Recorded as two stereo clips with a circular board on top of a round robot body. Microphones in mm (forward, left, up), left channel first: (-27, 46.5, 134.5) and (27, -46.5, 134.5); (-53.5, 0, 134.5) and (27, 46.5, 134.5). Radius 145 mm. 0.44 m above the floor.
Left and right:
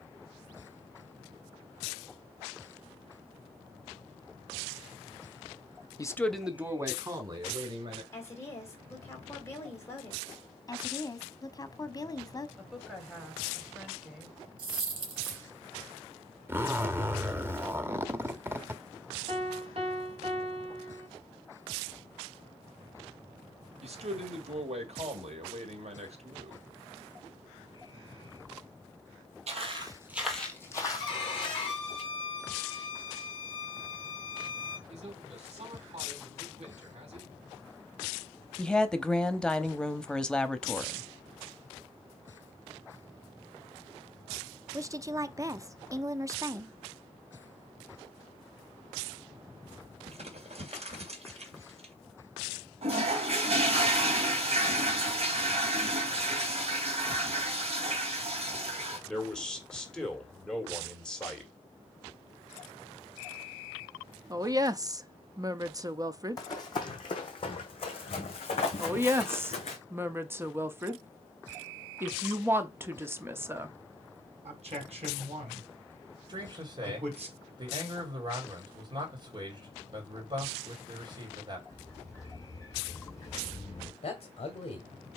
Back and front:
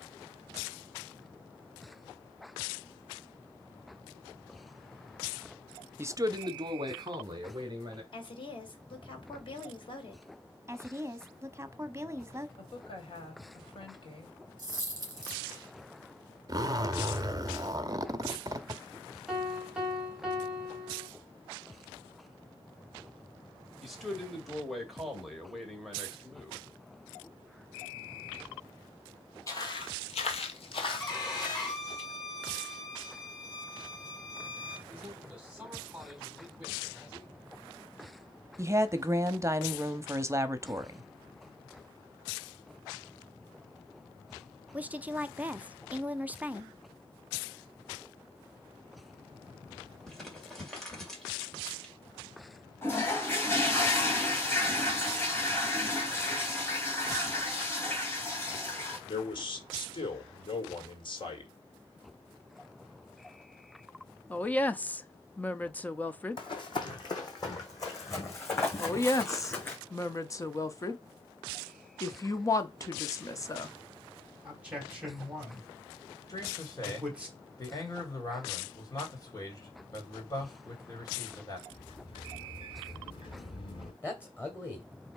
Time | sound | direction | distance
6.0 | a man speaking | 85° left | 0.8 m
8.1 | a woman speaking | 175° right | 3 m
10.7 | a woman speaking | 80° left | 0.9 m
12.6 | a woman speaking | 155° right | 2.5 m
14.6 | a dropped coin | 20° right | 3.5 m
16.5 | a zipper | straight ahead | 0.9 m
19.3 | a piano | 50° right | 1.8 m
23.8 | a man speaking | 60° right | 2 m
29.5 | footsteps | 90° right | 1.1 m
31.0 | a violin | 165° left | 4 m
34.9 | a man speaking | 50° right | 3.5 m
38.6 | a woman speaking | 45° left | 1.1 m
44.7 | a woman speaking | 30° right | 0.8 m
50.1 | crumpling | 65° right | 2.0 m
52.8 | a toilet flushing | 80° right | 2.5 m
59.1 | a man speaking | 160° right | 2.5 m
64.3 | a woman speaking | 90° right | 0.8 m
66.4 | running footsteps | straight behind | 1.8 m
68.8 | a woman speaking | 120° right | 1.0 m
74.5 | a man speaking | 45° right | 4 m
76.3 | a man speaking | 100° right | 2 m
81.7 | a sliding door | 175° left | 4 m
84.0 | a man speaking | 145° left | 1.7 m